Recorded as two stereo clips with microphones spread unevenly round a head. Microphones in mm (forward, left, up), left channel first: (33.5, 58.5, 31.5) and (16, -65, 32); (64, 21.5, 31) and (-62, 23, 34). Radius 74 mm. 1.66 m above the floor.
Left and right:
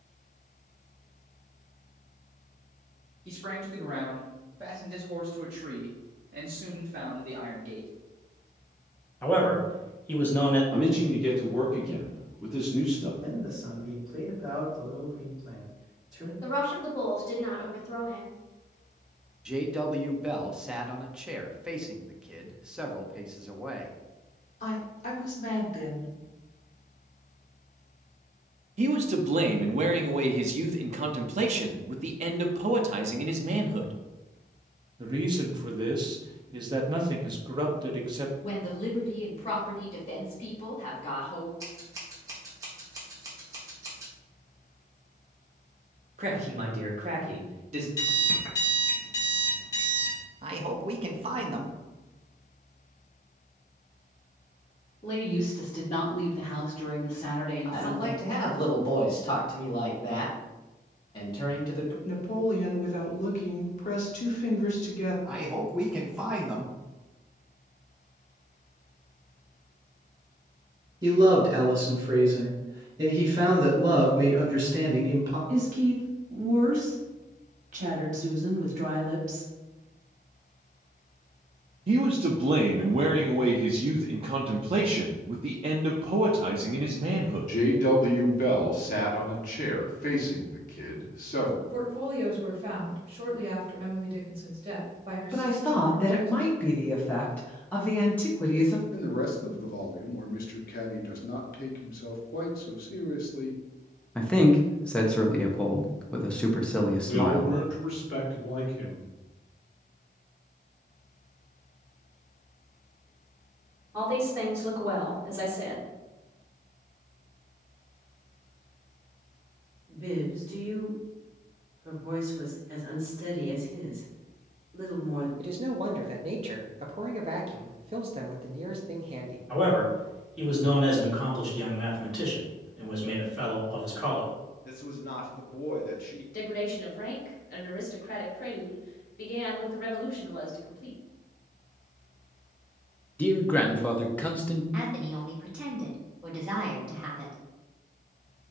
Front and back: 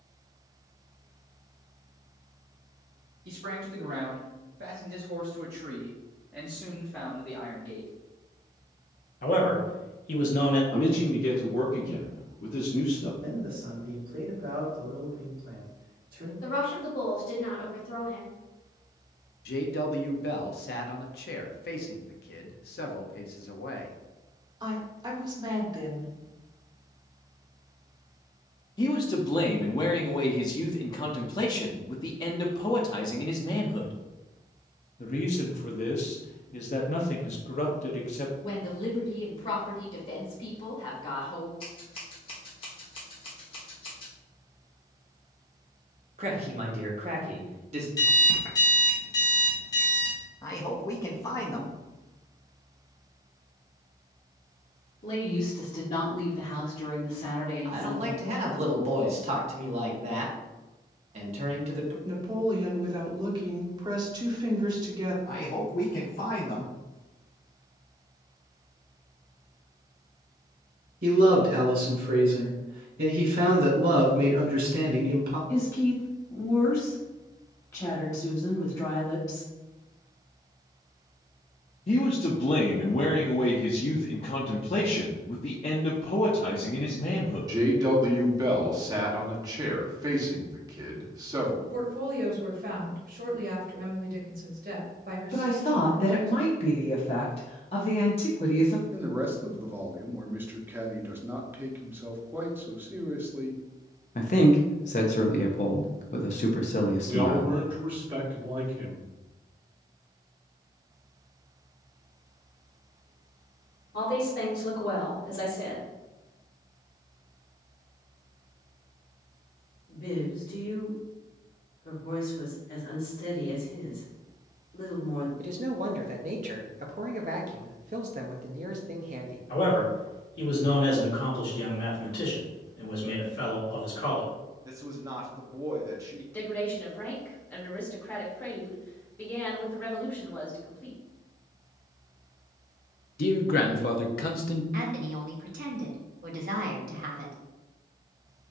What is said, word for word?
He sprang to the ground, fastened his horse to a tree, and soon found the iron gate. However, he was known as Amici began to work again with this new stuff. Then the sunbeam played about the little green plant, turning. The rush of the bulls did not overthrow him. J W. Bell sat on a chair facing the kid several paces away. I, I was mad then. He was to blame in wearing away his youth in contemplation with the end of poetizing in his manhood. The reason for this is that nothing is corrupted except when the liberty and property defense people have got hold. Cracky, my dear, Cracky. Does... I hope we can find them. Lady Eustace did not leave the house during the Saturday and I Sunday. I don't like to have little boys talk to me like that. And turning to the... Napoleon, without looking, pressed two fingers together. I hope we can find them. He loved Allison Fraser, and he found that love made understanding impossible. Is Keith worse? Chattered Susan with dry lips. He was to blame in wearing away his youth in contemplation with the end of poetizing in his manhood. J W. Bell sat on a chair facing the kid several. Portfolios were found shortly after Emily Dickinson's death by her. But I thought that it might be the effect of the antiquities of. In the rest of the volume, where Mister Caddy does not take himself quite so seriously. I think, said Sir Leopold, with a supercilious smile. We all learned to respect and like him. All these things look well, as I said. Bibbs, do you... Her voice was as unsteady as his. Little more... It is no wonder that nature, abhorring a vacuum, fills them with the nearest thing handy. However, he was known as an accomplished young mathematician and was made a fellow of his college. This was not the boy that she... Degradation of rank, an aristocratic prelude, began with the revolution was to complete. Dear grandfather Constant... Anthony only pretended, or desired to have it.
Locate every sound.
3.2 s a man speaking: 170° left, 1.4 m; by 7.9 s 60° right, 1.2 m
9.2 s a man speaking: 10° left, 1.0 m
10.7 s a man speaking: 10° right, 1.1 m
13.2 s a man speaking: 175° left, 1.7 m
16.4 s a woman speaking: 20° left, 2.0 m
19.4 s a man speaking: 15° right, 0.7 m
24.6 s a woman speaking: 120° left, 1.3 m
28.8 s a man speaking: 65° right, 0.6 m
35.0 s a man speaking: 45° right, 0.8 m
38.4 s a woman speaking: 35° left, 1.4 m
41.6 s scissors: 40° right, 1.2 m
46.2 s a man speaking: 140° right, 1.0 m
48.0 s an alarm clock: 40° left, 1.0 m
50.4 s a man speaking: 65° right, 0.6 m
55.0 s a woman speaking: 25° left, 1.3 m
57.6 s a man speaking: 145° left, 1.1 m
62.0 s a woman speaking: 120° left, 1.2 m
65.2 s a man speaking: 15° right, 0.9 m
71.0 s a man speaking: 165° right, 1.9 m
75.5 s a woman speaking: 70° right, 1.1 m
81.9 s a man speaking: 50° right, 0.5 m
87.5 s a man speaking: 120° left, 1.1 m
91.6 s a woman speaking: 150° right, 1.3 m
95.3 s a woman speaking: 15° left, 0.7 m
98.9 s a man speaking: 105° left, 0.9 m
104.2 s a man speaking: 5° left, 0.7 m
107.1 s a man speaking: 130° left, 1.4 m
113.9 s a woman speaking: 30° right, 1.9 m
119.9 s a woman speaking: 30° right, 1.8 m
125.4 s a man speaking: 150° right, 0.6 m
129.5 s a man speaking: 15° right, 1.8 m
134.7 s a man speaking: 115° left, 0.9 m
136.3 s a woman speaking: 75° left, 1.1 m
143.2 s a man speaking: 5° left, 0.7 m
144.7 s a woman speaking: straight behind, 1.0 m